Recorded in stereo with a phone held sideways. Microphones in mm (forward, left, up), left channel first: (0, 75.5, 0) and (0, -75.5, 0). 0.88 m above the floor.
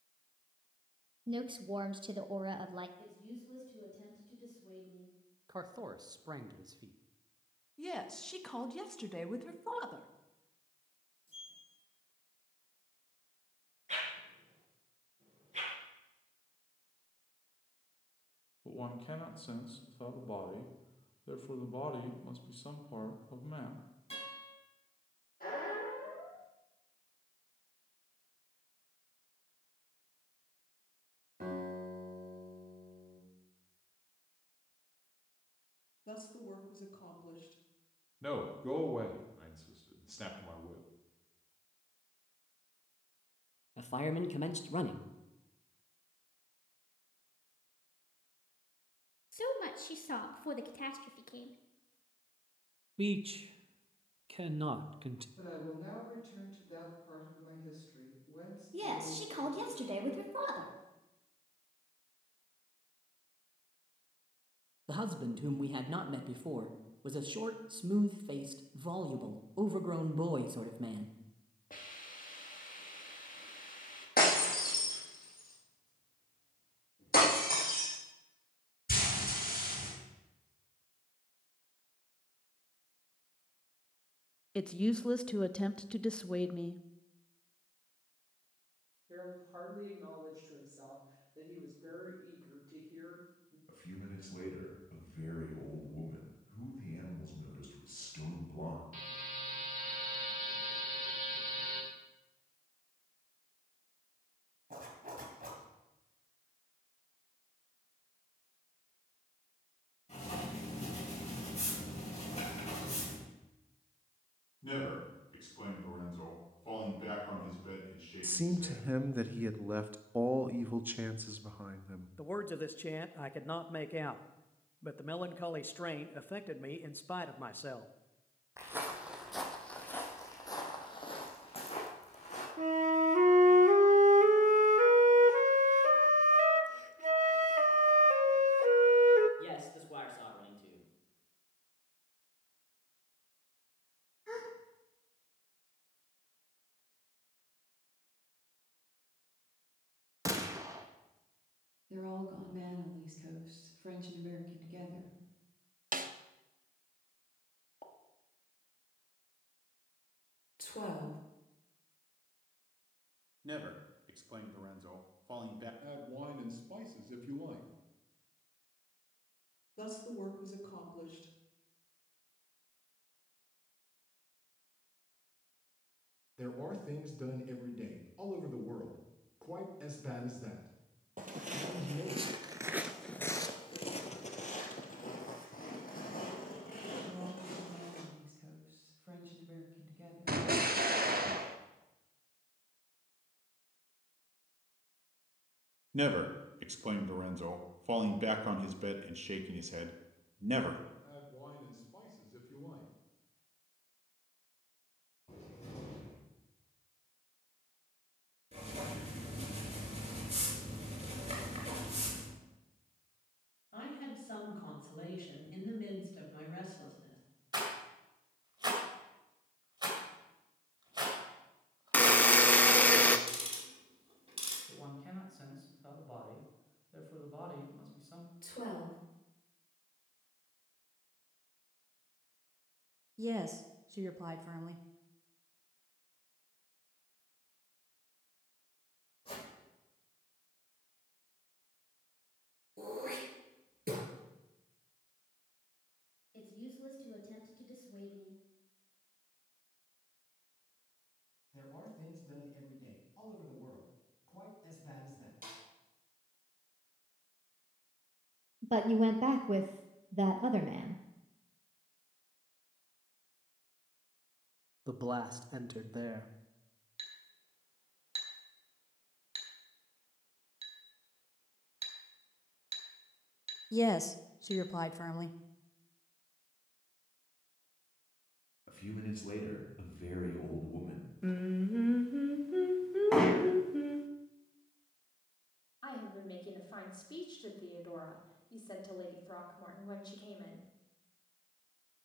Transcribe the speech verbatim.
Nooks warmed to the aura of light. It is useless to attempt to dissuade me. Carthoris sprang to his feet. Yes, she called yesterday with her father. But one cannot sense without a body, therefore the body must be some part of man. Thus the work was accomplished. No, go away, I insisted, and snapped my whip. The firemen commenced running. So much she saw before the catastrophe came. Which cannot continue. But I will now return to that part of my history whence... Yes, she called yesterday with her father. The husband, whom we had not met before, was a short, smooth-faced, voluble, overgrown boy sort of man. It's useless to attempt to dissuade me. Harold hardly acknowledged to himself that he was very eager to hear. A few minutes later, a very old woman, who the animals noticed was stone blonde. Never, exclaimed Lorenzo, falling back on his bed and shaking. It seemed to him that he had left all evil chances behind him. The words of this chant I could not make out, but the melancholy strain affected me in spite of myself. Yes, the squire saw it running too. They're all gone mad on these coasts, French and American together. Twelve. Never, exclaimed Lorenzo, falling back. Add wine and spices if you like. Thus the work was accomplished. There are things done every day, all over the world, quite as bad as that. French and American together. Never, exclaimed Lorenzo, falling back on his bed and shaking his head. Never. Add wine and spices if you like. I had some consolation in the midst of my restlessness. But one cannot sense without a body, therefore the body must be some... Twelve. Yes, she replied firmly. It's useless to attempt to dissuade me. There are things done every day, all over the world, quite as bad as that. But you went back with that other man. The blast entered there. Yes, she replied firmly. A few minutes later, a very old woman. I have been making a fine speech to Theodora, he said to Lady Throckmorton when she came in.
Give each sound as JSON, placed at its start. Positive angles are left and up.
{"t": 1.3, "sound": "a woman speaking", "side_deg": -35, "distance_m": 0.7}
{"t": 3.0, "sound": "a woman speaking", "side_deg": 55, "distance_m": 6.0}
{"t": 5.5, "sound": "a man speaking", "side_deg": -25, "distance_m": 0.7}
{"t": 7.8, "sound": "a woman speaking", "side_deg": 5, "distance_m": 0.9}
{"t": 11.3, "sound": "a sliding door", "side_deg": 35, "distance_m": 5.5}
{"t": 13.9, "sound": "a whoosh", "side_deg": -50, "distance_m": 4.5}
{"t": 18.6, "sound": "a man speaking", "side_deg": 40, "distance_m": 1.2}
{"t": 24.1, "sound": "a guitar", "side_deg": 40, "distance_m": 5.0}
{"t": 25.4, "sound": "a squeak", "side_deg": 75, "distance_m": 6.0}
{"t": 31.4, "sound": "a guitar", "side_deg": -75, "distance_m": 3.5}
{"t": 36.1, "sound": "a woman speaking", "side_deg": 70, "distance_m": 1.7}
{"t": 38.2, "sound": "a man speaking", "side_deg": 0, "distance_m": 1.2}
{"t": 43.8, "sound": "a man speaking", "side_deg": 50, "distance_m": 0.8}
{"t": 49.3, "sound": "a woman speaking", "side_deg": 70, "distance_m": 0.8}
{"t": 53.0, "sound": "a man speaking", "side_deg": -40, "distance_m": 0.5}
{"t": 55.4, "sound": "a woman speaking", "side_deg": 50, "distance_m": 6.5}
{"t": 58.7, "sound": "a woman speaking", "side_deg": -45, "distance_m": 1.9}
{"t": 64.9, "sound": "a man speaking", "side_deg": -30, "distance_m": 1.0}
{"t": 71.7, "sound": "a hiss", "side_deg": 65, "distance_m": 1.8}
{"t": 74.2, "sound": "breaking glass", "side_deg": 80, "distance_m": 4.5}
{"t": 78.9, "sound": "frying", "side_deg": 90, "distance_m": 6.5}
{"t": 84.5, "sound": "a woman speaking", "side_deg": 5, "distance_m": 0.5}
{"t": 89.1, "sound": "a woman speaking", "side_deg": -30, "distance_m": 3.0}
{"t": 93.7, "sound": "a man speaking", "side_deg": 80, "distance_m": 4.0}
{"t": 98.9, "sound": "a buzzer", "side_deg": -60, "distance_m": 3.0}
{"t": 104.7, "sound": "a zipper", "side_deg": -70, "distance_m": 2.5}
{"t": 110.1, "sound": "writing", "side_deg": 45, "distance_m": 6.5}
{"t": 114.6, "sound": "a man speaking", "side_deg": 35, "distance_m": 6.5}
{"t": 118.2, "sound": "a man speaking", "side_deg": -10, "distance_m": 0.7}
{"t": 122.2, "sound": "a man speaking", "side_deg": 15, "distance_m": 0.6}
{"t": 128.6, "sound": "footsteps", "side_deg": -20, "distance_m": 1.8}
{"t": 132.6, "sound": "a flute", "side_deg": -55, "distance_m": 0.7}
{"t": 139.4, "sound": "a man speaking", "side_deg": 55, "distance_m": 2.5}
{"t": 144.3, "sound": "a gasp", "side_deg": 5, "distance_m": 3.5}
{"t": 150.2, "sound": "a gunshot", "side_deg": -20, "distance_m": 1.0}
{"t": 151.9, "sound": "a woman speaking", "side_deg": -70, "distance_m": 2.0}
{"t": 155.9, "sound": "a snare drum", "side_deg": -65, "distance_m": 0.7}
{"t": 157.8, "sound": "a pop", "side_deg": 55, "distance_m": 1.3}
{"t": 160.6, "sound": "a woman speaking", "side_deg": 70, "distance_m": 2.5}
{"t": 163.4, "sound": "a man speaking", "side_deg": -30, "distance_m": 1.5}
{"t": 165.8, "sound": "a man speaking", "side_deg": -65, "distance_m": 1.7}
{"t": 169.8, "sound": "a woman speaking", "side_deg": 70, "distance_m": 2.5}
{"t": 176.4, "sound": "a man speaking", "side_deg": -5, "distance_m": 2.0}
{"t": 181.2, "sound": "footsteps", "side_deg": -60, "distance_m": 1.7}
{"t": 187.0, "sound": "a woman speaking", "side_deg": -15, "distance_m": 3.5}
{"t": 190.3, "sound": "an explosion", "side_deg": -85, "distance_m": 0.9}
{"t": 195.9, "sound": "a man speaking", "side_deg": -50, "distance_m": 1.0}
{"t": 201.0, "sound": "a man speaking", "side_deg": 20, "distance_m": 3.0}
{"t": 205.3, "sound": "a cupboard door", "side_deg": 45, "distance_m": 5.5}
{"t": 208.5, "sound": "writing", "side_deg": -45, "distance_m": 4.5}
{"t": 213.7, "sound": "a woman speaking", "side_deg": 80, "distance_m": 4.5}
{"t": 217.5, "sound": "a rattle", "side_deg": -30, "distance_m": 2.5}
{"t": 221.9, "sound": "a buzzer", "side_deg": 10, "distance_m": 0.8}
{"t": 223.3, "sound": "ticking", "side_deg": -40, "distance_m": 2.5}
{"t": 224.7, "sound": "a man speaking", "side_deg": 0, "distance_m": 3.5}
{"t": 228.4, "sound": "a woman speaking", "side_deg": 80, "distance_m": 4.5}
{"t": 233.2, "sound": "a woman speaking", "side_deg": -20, "distance_m": 0.7}
{"t": 239.2, "sound": "a whoosh", "side_deg": 35, "distance_m": 7.0}
{"t": 242.8, "sound": "throat clearing", "side_deg": -80, "distance_m": 4.0}
{"t": 246.3, "sound": "a woman speaking", "side_deg": 75, "distance_m": 5.5}
{"t": 251.5, "sound": "a man speaking", "side_deg": 25, "distance_m": 6.0}
{"t": 255.4, "sound": "a snare drum", "side_deg": -70, "distance_m": 4.0}
{"t": 258.6, "sound": "a woman speaking", "side_deg": -50, "distance_m": 0.5}
{"t": 264.9, "sound": "a man speaking", "side_deg": -30, "distance_m": 0.7}
{"t": 267.0, "sound": "a clink", "side_deg": -45, "distance_m": 1.5}
{"t": 273.7, "sound": "a woman speaking", "side_deg": 20, "distance_m": 0.5}
{"t": 278.7, "sound": "a man speaking", "side_deg": 65, "distance_m": 2.5}
{"t": 281.2, "sound": "singing", "side_deg": 0, "distance_m": 1.1}
{"t": 283.1, "sound": "hammering", "side_deg": 5, "distance_m": 1.5}
{"t": 285.8, "sound": "a woman speaking", "side_deg": 30, "distance_m": 2.5}